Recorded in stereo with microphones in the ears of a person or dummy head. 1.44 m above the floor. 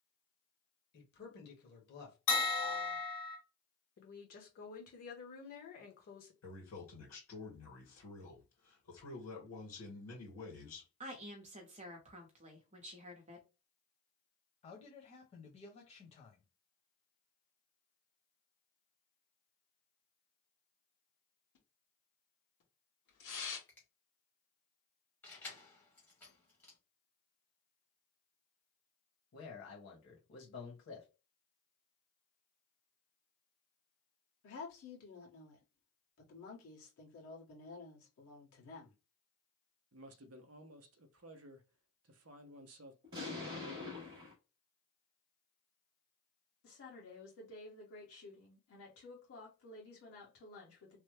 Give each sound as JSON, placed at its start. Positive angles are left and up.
{"t": 0.9, "sound": "a man speaking", "side_deg": 60, "distance_m": 1.4}
{"t": 2.3, "sound": "a bell", "side_deg": 60, "distance_m": 2.0}
{"t": 4.0, "sound": "a woman speaking", "side_deg": 45, "distance_m": 0.9}
{"t": 6.4, "sound": "a man speaking", "side_deg": 75, "distance_m": 2.0}
{"t": 11.0, "sound": "a woman speaking", "side_deg": -35, "distance_m": 0.8}
{"t": 14.6, "sound": "a man speaking", "side_deg": 30, "distance_m": 1.0}
{"t": 21.6, "sound": "a splash", "side_deg": 75, "distance_m": 1.5}
{"t": 23.7, "sound": "a finger snap", "side_deg": 10, "distance_m": 1.0}
{"t": 25.2, "sound": "keys jangling", "side_deg": 10, "distance_m": 1.1}
{"t": 29.3, "sound": "a man speaking", "side_deg": 65, "distance_m": 1.4}
{"t": 34.4, "sound": "a woman speaking", "side_deg": 80, "distance_m": 1.6}
{"t": 39.9, "sound": "a man speaking", "side_deg": -65, "distance_m": 0.5}
{"t": 43.0, "sound": "an explosion", "side_deg": -20, "distance_m": 0.8}
{"t": 46.6, "sound": "a woman speaking", "side_deg": 75, "distance_m": 1.2}